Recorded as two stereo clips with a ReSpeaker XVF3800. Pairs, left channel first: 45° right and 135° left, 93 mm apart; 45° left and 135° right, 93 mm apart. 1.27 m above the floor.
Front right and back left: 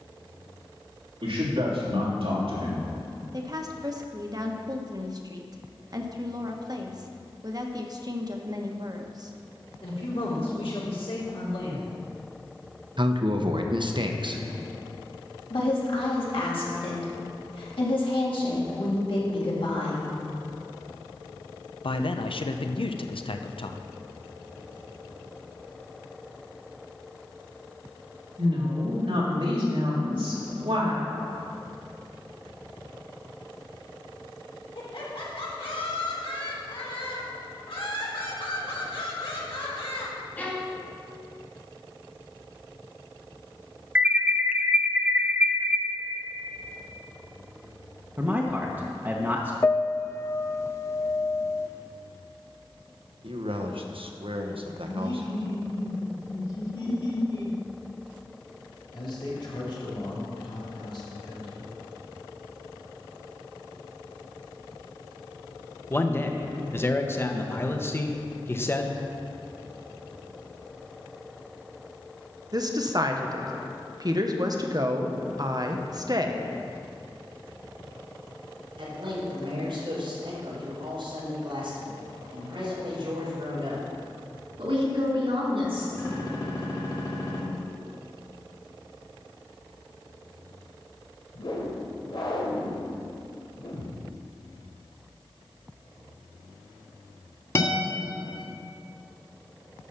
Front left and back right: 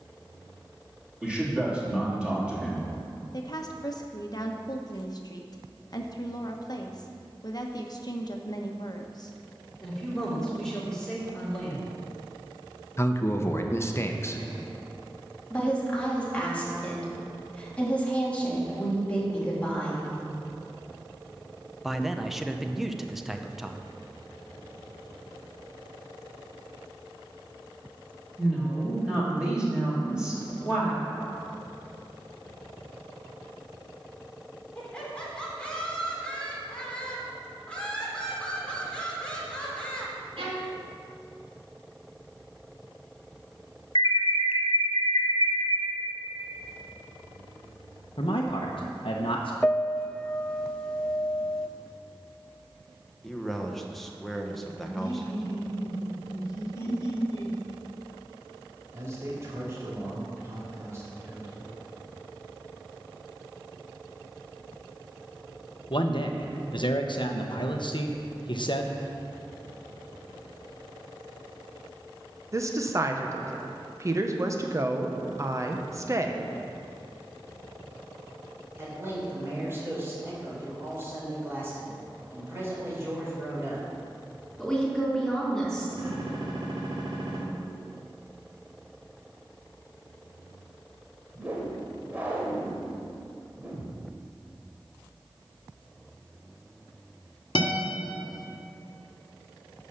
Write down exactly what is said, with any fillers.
We should bet not to talk to him. They passed briskly down Pulteney Street and through Laura Place, without the exchange of many words. In a few moments we shall be safe on Lane. How to avoid mistakes. But his eyes asked it, and his handshake when he bade me goodbye. By then I should have been used to this type of talk. No, not in these mountains. Why? For my part, I have not... You relish the squareness of the house. As they trudged along, one day, as Eric sat in the pilot's seat, he said, "This decided it. Peters was to go, I stay." At length, the mare stood still through all Sunday Glaston, and presently George rode up. But we can go beyond this.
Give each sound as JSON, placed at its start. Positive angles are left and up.
{"t": 1.2, "sound": "a man speaking", "azimuth_deg": 145, "distance_m": 3.0}
{"t": 3.3, "sound": "a woman speaking", "azimuth_deg": 90, "distance_m": 1.1}
{"t": 9.8, "sound": "a man speaking", "azimuth_deg": -40, "distance_m": 4.0}
{"t": 13.0, "sound": "a man speaking", "azimuth_deg": 105, "distance_m": 0.8}
{"t": 15.5, "sound": "a woman speaking", "azimuth_deg": -30, "distance_m": 2.5}
{"t": 21.8, "sound": "a man speaking", "azimuth_deg": -45, "distance_m": 0.7}
{"t": 28.4, "sound": "a woman speaking", "azimuth_deg": 145, "distance_m": 2.5}
{"t": 34.8, "sound": "laughter", "azimuth_deg": -35, "distance_m": 3.5}
{"t": 40.4, "sound": "a violin", "azimuth_deg": -120, "distance_m": 1.9}
{"t": 44.0, "sound": "an alarm", "azimuth_deg": 60, "distance_m": 0.8}
{"t": 48.2, "sound": "a man speaking", "azimuth_deg": 65, "distance_m": 0.9}
{"t": 49.6, "sound": "a piano", "azimuth_deg": -25, "distance_m": 0.6}
{"t": 53.2, "sound": "a man speaking", "azimuth_deg": 135, "distance_m": 1.1}
{"t": 54.8, "sound": "laughter", "azimuth_deg": -5, "distance_m": 2.5}
{"t": 58.9, "sound": "a man speaking", "azimuth_deg": -75, "distance_m": 3.0}
{"t": 65.9, "sound": "a man speaking", "azimuth_deg": 20, "distance_m": 1.0}
{"t": 72.5, "sound": "a woman speaking", "azimuth_deg": 175, "distance_m": 1.0}
{"t": 78.8, "sound": "a man speaking", "azimuth_deg": 160, "distance_m": 4.0}
{"t": 84.6, "sound": "a woman speaking", "azimuth_deg": 135, "distance_m": 4.0}
{"t": 86.0, "sound": "a gunshot", "azimuth_deg": -105, "distance_m": 2.5}
{"t": 91.3, "sound": "a whoosh", "azimuth_deg": -65, "distance_m": 1.9}
{"t": 97.5, "sound": "a guitar", "azimuth_deg": 15, "distance_m": 2.0}